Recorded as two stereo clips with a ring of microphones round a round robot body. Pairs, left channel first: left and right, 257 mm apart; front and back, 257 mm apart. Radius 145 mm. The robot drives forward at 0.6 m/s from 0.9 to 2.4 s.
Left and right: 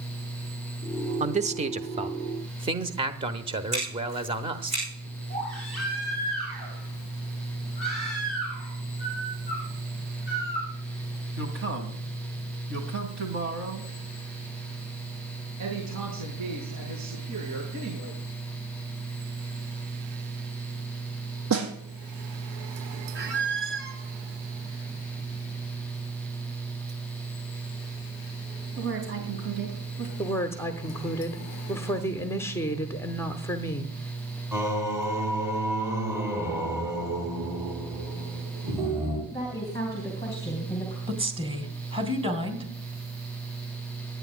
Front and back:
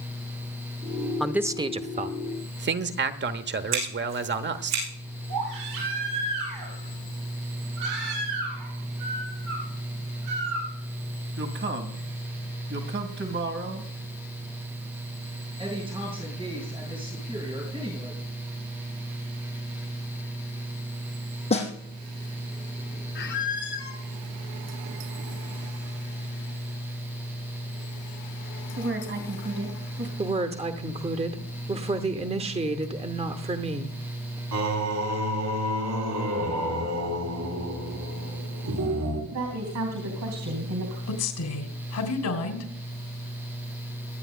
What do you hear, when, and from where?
1.2 s a man speaking: 90° right, 0.8 m; by 4.7 s 155° right, 1.1 m
3.7 s scissors: 160° right, 9 m
5.3 s a baby crying: straight behind, 8 m
11.4 s a man speaking: 135° right, 2.5 m
15.6 s a woman speaking: 110° right, 3.5 m
21.5 s a snare drum: 65° right, 3.5 m
23.1 s a squeak: 45° right, 2.5 m
28.8 s a woman speaking: 135° right, 3 m
30.2 s a woman speaking: 155° left, 1.0 m
34.5 s singing: 170° right, 3 m
39.3 s a woman speaking: 170° left, 3 m
41.1 s a woman speaking: 20° right, 3.5 m